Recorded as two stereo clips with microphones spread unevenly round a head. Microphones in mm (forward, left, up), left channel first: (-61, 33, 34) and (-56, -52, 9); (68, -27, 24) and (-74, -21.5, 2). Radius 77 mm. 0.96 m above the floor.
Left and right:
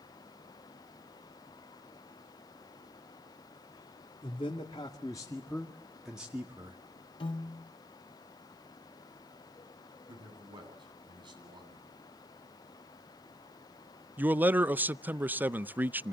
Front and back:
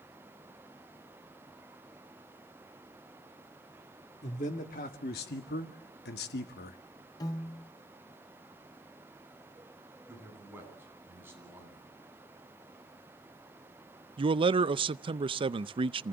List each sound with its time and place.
4.2 s a man speaking: 45° left, 2.0 m; by 6.8 s 20° right, 1.7 m
7.2 s a piano: 65° left, 1.0 m
10.1 s a man speaking: 110° right, 9.5 m
14.2 s a man speaking: 140° right, 0.6 m